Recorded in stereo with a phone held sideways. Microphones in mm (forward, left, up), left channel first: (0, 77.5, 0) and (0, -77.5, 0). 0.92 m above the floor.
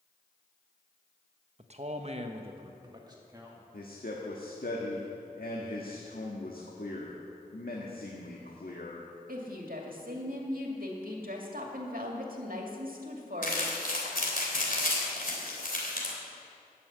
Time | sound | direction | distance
1.6 | a man speaking | 45° right (ahead or behind) | 1.2 m
3.7 | a man speaking | 75° left (ahead or behind) | 1.6 m
9.3 | a woman speaking | 65° right (ahead or behind) | 2 m
13.4 | crumpling | 70° left (ahead or behind) | 3 m